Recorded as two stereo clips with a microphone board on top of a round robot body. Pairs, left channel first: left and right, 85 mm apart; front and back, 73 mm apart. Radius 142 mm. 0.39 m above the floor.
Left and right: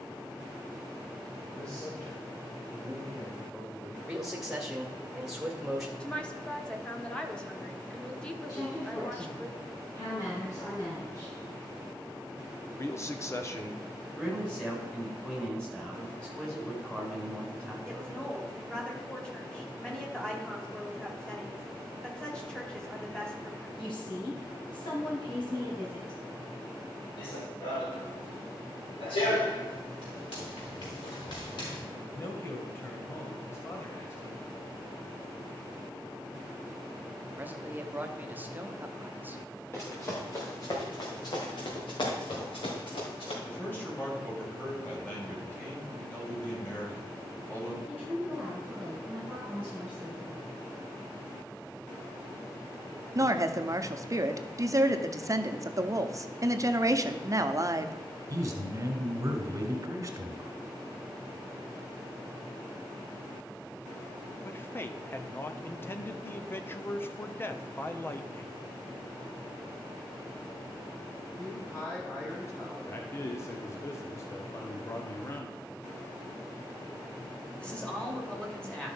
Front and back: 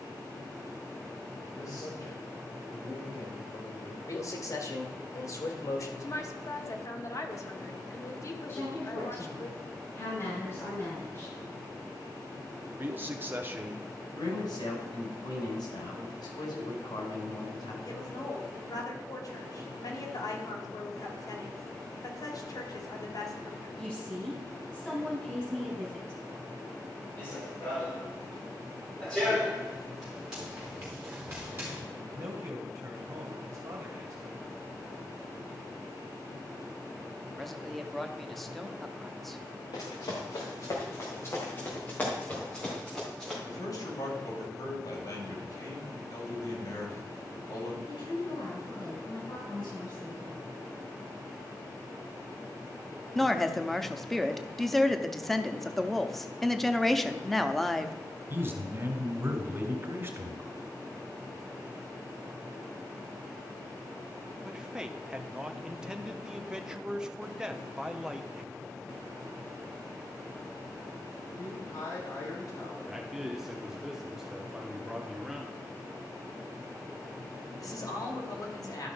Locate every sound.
1.5 s a man speaking: 15° left, 2 m
4.1 s a man speaking: 5° right, 2 m
6.0 s a woman speaking: 15° left, 1.3 m
8.5 s a woman speaking: 50° left, 5 m
12.8 s a man speaking: 130° left, 1.1 m
14.1 s a man speaking: 10° left, 3.5 m
17.9 s a woman speaking: 10° left, 2.5 m
23.8 s a woman speaking: 75° left, 3.5 m
27.2 s running footsteps: 60° left, 5 m; by 31.8 s 120° left, 4 m
31.9 s a man speaking: 145° left, 2 m
37.4 s a man speaking: 85° right, 1.1 m
39.7 s running footsteps: 25° left, 2.5 m; by 43.3 s 85° left, 4 m
43.4 s a man speaking: 25° left, 3.5 m
47.8 s a woman speaking: 15° left, 5 m
53.1 s a woman speaking: 85° right, 0.9 m
58.3 s a man speaking: 130° right, 2.0 m
64.5 s a man speaking: 110° left, 0.8 m
71.4 s a man speaking: 35° left, 4.5 m
72.9 s a man speaking: 100° left, 1.2 m
77.6 s a man speaking: 15° left, 2.5 m